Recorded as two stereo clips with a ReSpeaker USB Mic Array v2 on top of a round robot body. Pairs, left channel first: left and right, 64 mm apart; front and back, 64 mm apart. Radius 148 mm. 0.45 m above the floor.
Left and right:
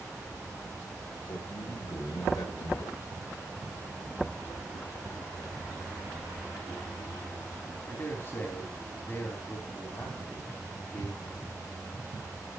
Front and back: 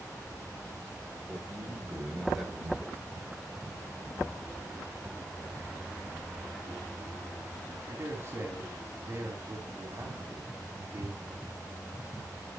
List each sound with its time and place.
1.3 s a man speaking: 90° left, 4.5 m
7.9 s a man speaking: 140° left, 3 m